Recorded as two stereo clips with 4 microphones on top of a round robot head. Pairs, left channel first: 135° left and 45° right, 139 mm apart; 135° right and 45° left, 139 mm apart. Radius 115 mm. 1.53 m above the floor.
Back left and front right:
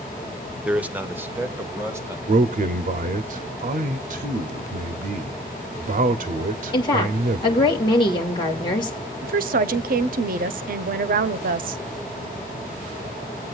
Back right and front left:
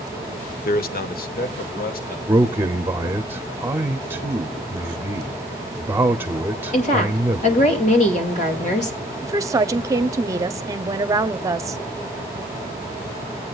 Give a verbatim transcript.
There is not a speck of rust on it. Broken by it, I too may be. Bow to it. In fact, a great many young gardeners. First sergeant came to meet us and went around with us.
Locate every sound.
0.7 s a man speaking: 130° right, 0.8 m; by 2.2 s 120° right, 2.5 m
2.3 s a man speaking: 25° right, 0.7 m
6.7 s a woman speaking: 170° right, 2 m
9.2 s a woman speaking: 20° right, 0.7 m